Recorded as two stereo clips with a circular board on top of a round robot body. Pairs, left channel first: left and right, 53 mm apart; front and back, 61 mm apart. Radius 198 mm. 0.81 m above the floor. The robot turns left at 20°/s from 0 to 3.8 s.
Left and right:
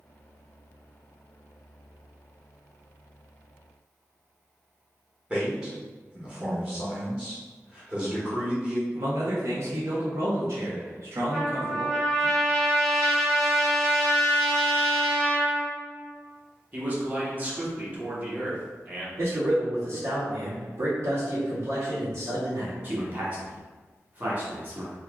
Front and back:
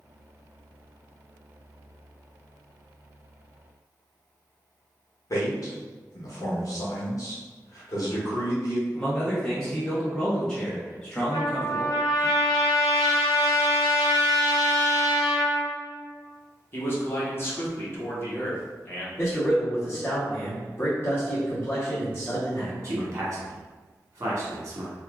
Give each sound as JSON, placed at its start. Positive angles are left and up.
{"t": 5.3, "sound": "a man speaking", "azimuth_deg": -15, "distance_m": 1.5}
{"t": 8.9, "sound": "a man speaking", "azimuth_deg": -75, "distance_m": 1.5}
{"t": 11.3, "sound": "a trumpet", "azimuth_deg": 5, "distance_m": 1.7}
{"t": 16.7, "sound": "a man speaking", "azimuth_deg": -40, "distance_m": 1.5}
{"t": 19.2, "sound": "a man speaking", "azimuth_deg": -60, "distance_m": 1.3}
{"t": 22.8, "sound": "a man speaking", "azimuth_deg": -145, "distance_m": 1.8}